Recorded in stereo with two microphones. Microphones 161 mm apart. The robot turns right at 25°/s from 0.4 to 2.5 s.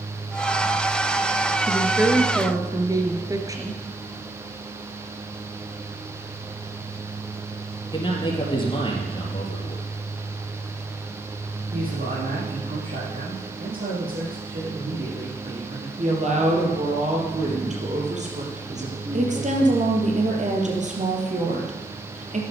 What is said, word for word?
It is very far from being fiction. He did not make up his mind. He's allowed that and home shotgun. Inside of the search shit immediately. He allowed a broad wind to overspread his. It extends along the inner edge of a small fjord.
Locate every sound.
1.7 s a woman speaking: 5° right (ahead or behind), 2 m; by 3.8 s 20° right (ahead or behind), 2 m
7.9 s a man speaking: 30° left (ahead or behind), 4 m
11.7 s a man speaking: 65° right (ahead or behind), 6.5 m
16.0 s a woman speaking: 45° right (ahead or behind), 4.5 m
19.1 s a woman speaking: 50° right (ahead or behind), 3.5 m